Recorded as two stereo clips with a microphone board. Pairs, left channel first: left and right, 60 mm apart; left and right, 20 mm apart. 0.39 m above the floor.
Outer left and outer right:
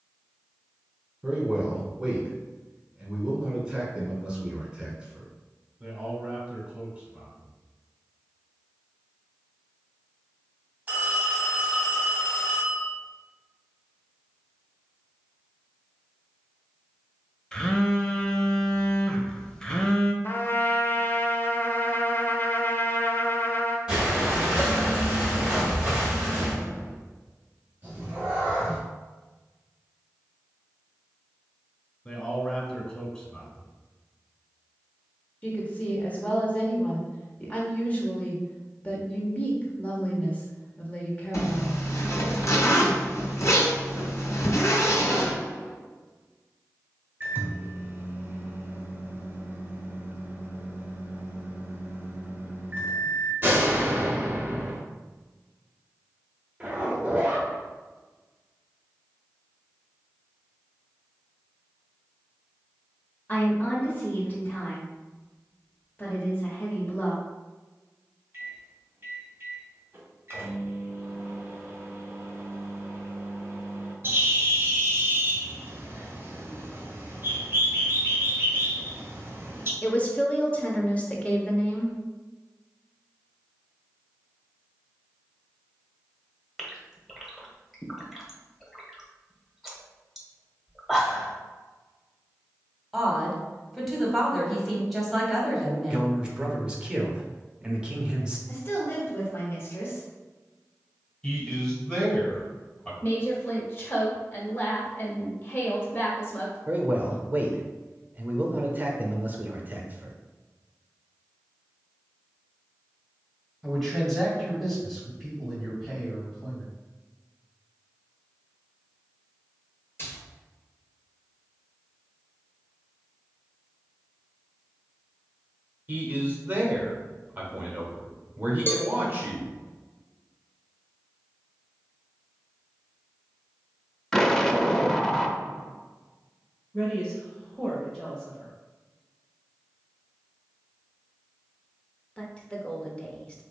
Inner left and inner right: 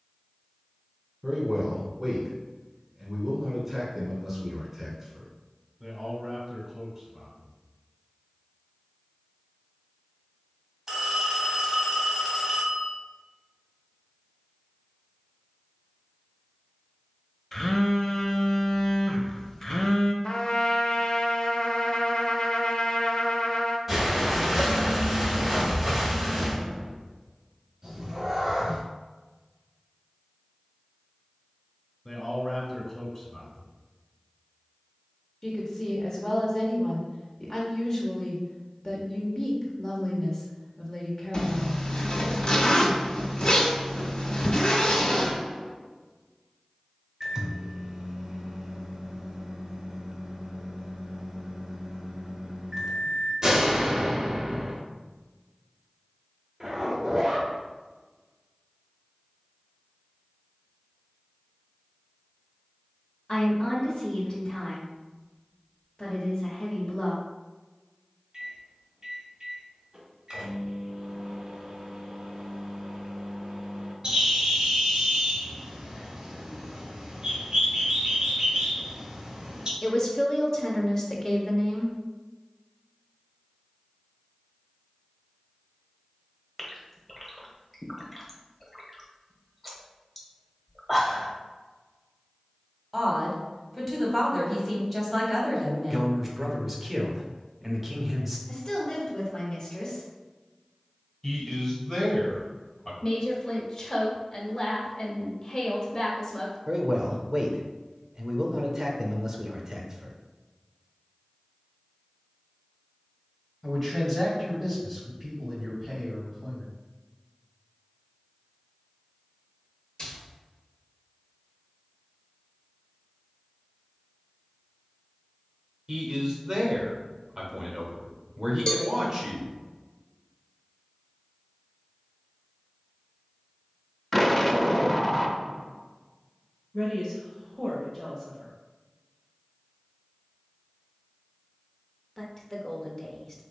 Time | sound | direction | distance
1.2 | a man speaking | 10° right (ahead or behind) | 1.4 m
5.8 | a man speaking | 20° right (ahead or behind) | 1.4 m
10.9 | a phone ringing | 30° right (ahead or behind) | 1.3 m
17.5 | a phone buzzing | 15° left (ahead or behind) | 0.6 m
20.2 | a trumpet | 40° left (ahead or behind) | 0.5 m
23.9 | breathing | 15° right (ahead or behind) | 1.7 m
27.8 | a cat meowing | 30° right (ahead or behind) | 1.9 m
32.0 | a man speaking | 20° left (ahead or behind) | 1.5 m
35.4 | a woman speaking | 25° left (ahead or behind) | 1.2 m
41.3 | a zipper | 60° left (ahead or behind) | 1.3 m
47.2 | a microwave | 35° right (ahead or behind) | 1.0 m
53.4 | a door slam | 35° right (ahead or behind) | 1.1 m
56.6 | a zipper | 20° right (ahead or behind) | 1.3 m
63.3 | a woman speaking | 25° left (ahead or behind) | 1.3 m
68.3 | a microwave | 40° right (ahead or behind) | 1.7 m
74.0 | a bird | 40° right (ahead or behind) | 1.1 m
79.8 | a woman speaking | 25° left (ahead or behind) | 0.8 m
86.6 | a gasp | centre (ahead or behind) | 1.1 m
92.9 | a woman speaking | centre (ahead or behind) | 1.7 m
95.9 | a man speaking | 15° right (ahead or behind) | 0.9 m
98.5 | a woman speaking | 40° left (ahead or behind) | 1.8 m
101.2 | a man speaking | 10° left (ahead or behind) | 1.9 m
103.0 | a woman speaking | 40° left (ahead or behind) | 1.7 m
106.7 | a man speaking | 30° right (ahead or behind) | 0.9 m
113.6 | a man speaking | 5° right (ahead or behind) | 2.0 m
120.0 | a splash | 45° left (ahead or behind) | 1.3 m
125.9 | a man speaking | 30° right (ahead or behind) | 1.3 m
128.7 | a cowbell | 40° left (ahead or behind) | 1.0 m
134.1 | an explosion | 10° left (ahead or behind) | 0.5 m
136.7 | a woman speaking | centre (ahead or behind) | 1.2 m
142.2 | a woman speaking | 15° left (ahead or behind) | 0.8 m